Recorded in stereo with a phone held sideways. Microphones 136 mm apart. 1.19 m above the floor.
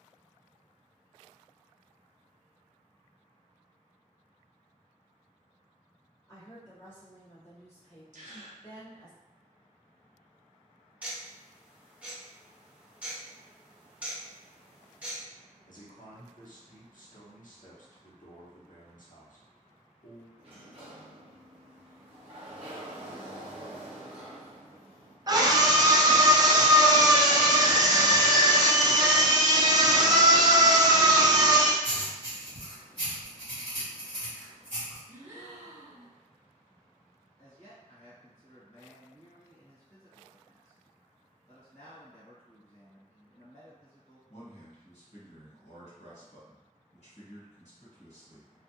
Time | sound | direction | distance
6.3 | a woman speaking | 30° left (ahead or behind) | 0.8 m
8.1 | a gasp | 60° right (ahead or behind) | 0.6 m
11.0 | ticking | 10° right (ahead or behind) | 1.0 m
15.7 | a man speaking | 70° left (ahead or behind) | 0.8 m
20.4 | a sliding door | 45° right (ahead or behind) | 0.8 m
25.3 | a scream | 30° right (ahead or behind) | 0.6 m
31.8 | writing | 40° left (ahead or behind) | 1.6 m
35.1 | a gasp | 50° right (ahead or behind) | 0.9 m
37.4 | a man speaking | 55° left (ahead or behind) | 1.4 m
44.3 | a man speaking | 60° left (ahead or behind) | 1.3 m